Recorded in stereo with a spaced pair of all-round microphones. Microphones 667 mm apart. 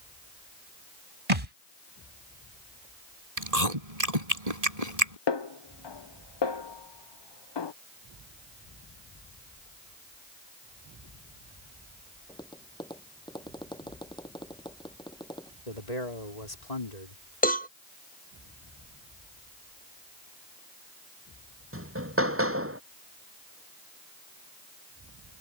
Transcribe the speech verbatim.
So the barrow was plundered.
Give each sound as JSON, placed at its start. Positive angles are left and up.
{"t": 1.3, "sound": "a thud", "side_deg": -55}
{"t": 3.4, "sound": "chewing", "side_deg": -65}
{"t": 5.3, "sound": "a snare drum", "side_deg": 45}
{"t": 12.3, "sound": "tapping", "side_deg": 5}
{"t": 15.7, "sound": "a man speaking", "side_deg": 75}
{"t": 17.4, "sound": "a cowbell", "side_deg": 15}
{"t": 21.7, "sound": "hammering", "side_deg": -20}